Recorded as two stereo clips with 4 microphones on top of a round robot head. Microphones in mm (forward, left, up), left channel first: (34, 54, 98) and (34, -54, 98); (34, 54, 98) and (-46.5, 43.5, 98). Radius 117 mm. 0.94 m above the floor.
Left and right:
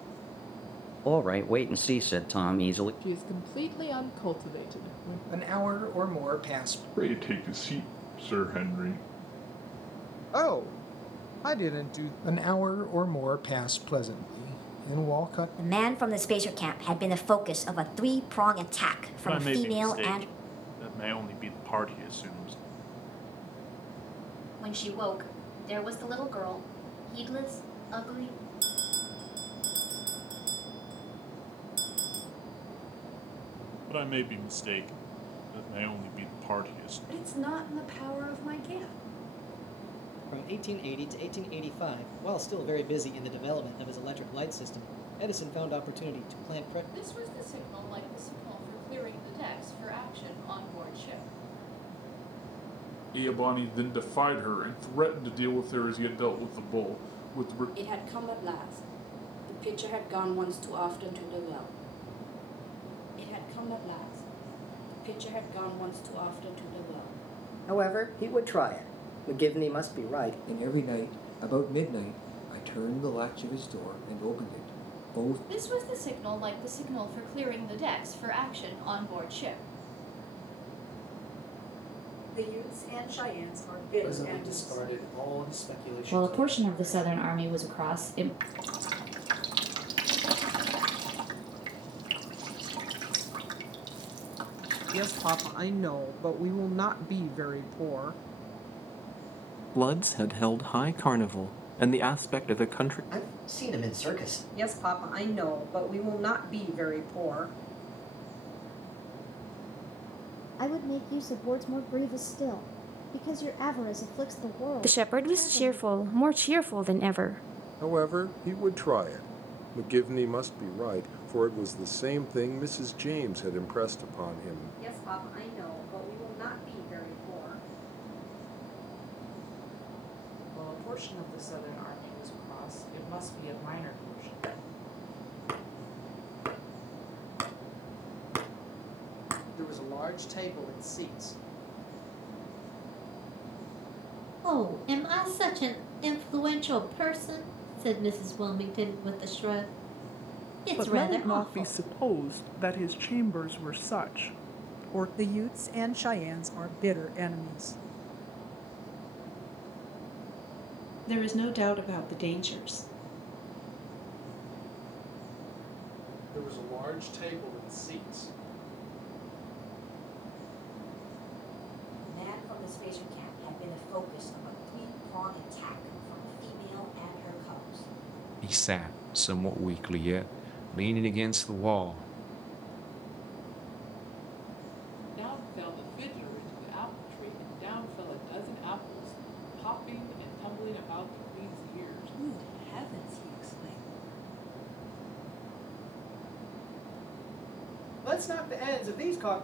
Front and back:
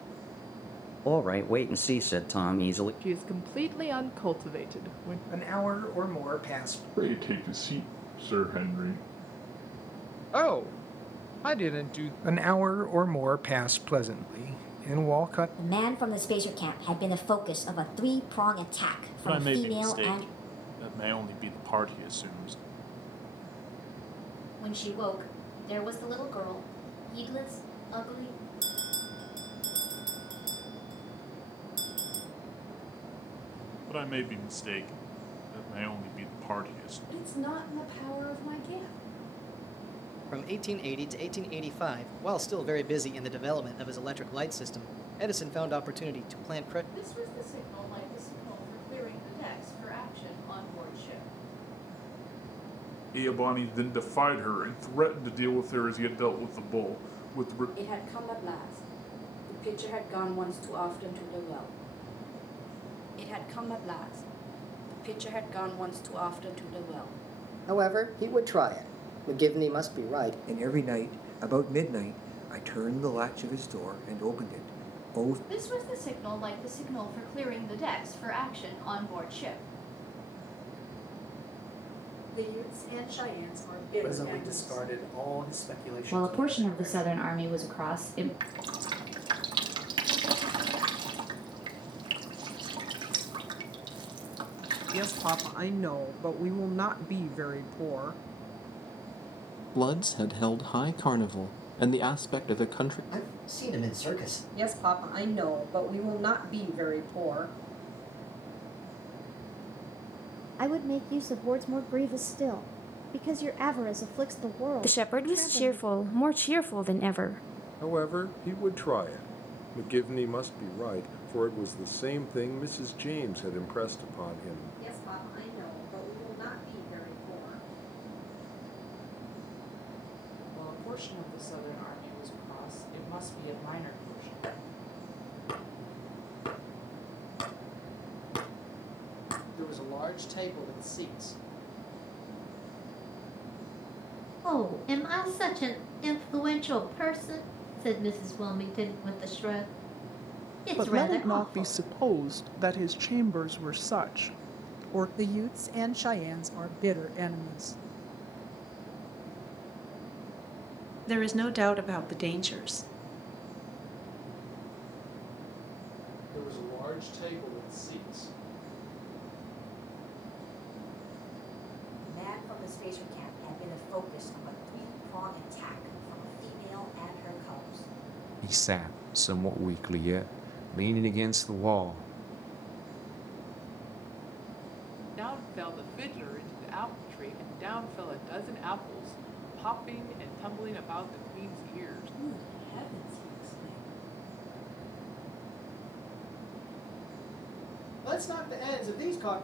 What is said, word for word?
All right, wait and see, said Tom easily. She is completely uncultivated. When an hour or more passed. Pray take a seat, Sir Henry. Oh, I didn't do... An hour or more passed pleasantly, and Walcott... The man from the spacer camp had been the focus of a three-prong attack from a female and... That may only be the part he assumes. When she woke, there was the little girl, heedless, ugly... But I may be mistaken. That may only be the part he assumes. It's not in the power of my gift. From eighteen eighty to eighteen eighty-five, while still very busy in the development of his electric light system, Edison found opportunity to plant pre- This was the signal like the signal for clearing the decks for action on board ship. Eabani then defied her and threatened to deal with her as he had dealt with the bull. With the re- It had come at last. The pitcher had gone once too often to the well. It had come at last. The pitcher had gone once too often to the well. However, he would try it. McGivney must be right. And every night, about midnight, I turned the latch of his door and opened it. Both. This was the signal like the signal for clearing the decks for action on board ship. The Utes and Cheyennes are big and discarded all his speculations. While a portion of the Southern Army was across, it... Yes, Papa, I know, but we will not be very poor. Bloods had held high carnival, and the aspect of the country... I've seen him in circus. Yes, Papa, I know, but we will not be very poor. I would make use of words more grievous still, because your avarice afflicts the world. The shepherd was cheerful, more cheerful than ever. However, he would try it. McGivney must be right, for it was the same thing Missus James had impressed upon him. Yes, Papa, I know, but we will not be very poor. While a portion of the Southern Army was across, it must be a minor portion. There was a large table and seats. Oh, am I such an influential person? Said Missus Wilmington with a shrug. It's but rather let it not awful. Be supposed that his chambers were such. Or the Utes and Cheyennes are bitter enemies. There is no doubt about the dangers. There was a large table and seats. The man from the spacer camp had been the focus of a three-pronged attack from a female and her cubs. He sat, somewhat weakly yet, leaning against the wall. Down fell the fiddler into the apple tree, and down fell a dozen apples, popping and tumbling about the queen's ears. Good heavens, he exclaimed. Let's knock the ends of these cock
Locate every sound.
1.1 s a man speaking: 30° left, 0.7 m
3.0 s a woman speaking: 120° left, 0.6 m
5.3 s a man speaking: 55° right, 1.9 m
7.0 s a man speaking: 175° right, 1.3 m
10.3 s a woman speaking: 70° left, 0.6 m
12.2 s a man speaking: 120° left, 0.5 m
15.6 s a woman speaking: 5° left, 1.7 m
19.2 s a man speaking: 165° left, 0.7 m
24.6 s a woman speaking: 10° left, 7 m
28.6 s a bell: 135° right, 2 m
33.9 s a man speaking: 85° right, 1.0 m
37.1 s a woman speaking: 10° right, 4 m
40.3 s a man speaking: 95° left, 0.9 m
46.9 s a woman speaking: 50° right, 4 m
53.1 s a man speaking: 50° left, 1.8 m
57.8 s a woman speaking: 55° right, 3 m
63.2 s a woman speaking: 90° left, 2.5 m
67.7 s a man speaking: 155° left, 1.6 m
70.5 s a man speaking: 135° left, 1.3 m
75.5 s a woman speaking: 75° right, 2.5 m
82.3 s a woman speaking: 25° left, 8 m
84.0 s a man speaking: 65° left, 4 m
86.1 s a woman speaking: 95° right, 1.7 m
88.4 s dripping: 140° right, 0.9 m
94.9 s a woman speaking: 125° right, 0.6 m
99.8 s a man speaking: 20° left, 0.7 m
103.1 s a man speaking: 10° left, 5.5 m
104.5 s a woman speaking: straight behind, 1.8 m
110.6 s a woman speaking: 135° left, 0.7 m
114.8 s a woman speaking: 35° right, 0.8 m
117.8 s a man speaking: 40° right, 0.8 m
124.8 s a woman speaking: 15° left, 2.5 m
130.6 s a woman speaking: 30° left, 3.5 m
134.4 s chopping: 25° right, 1.9 m
139.6 s a man speaking: 35° left, 2 m
144.4 s a woman speaking: 70° right, 1.9 m
150.8 s a woman speaking: 155° left, 0.7 m
155.2 s a woman speaking: 150° right, 0.6 m
161.1 s a woman speaking: 100° left, 1.7 m
166.3 s a man speaking: 25° right, 4.5 m
172.0 s a woman speaking: 45° left, 5.5 m
178.4 s a man speaking: 170° right, 0.6 m
185.2 s a woman speaking: 110° left, 2 m
192.2 s a woman speaking: 5° left, 6 m
198.0 s a man speaking: 15° left, 4 m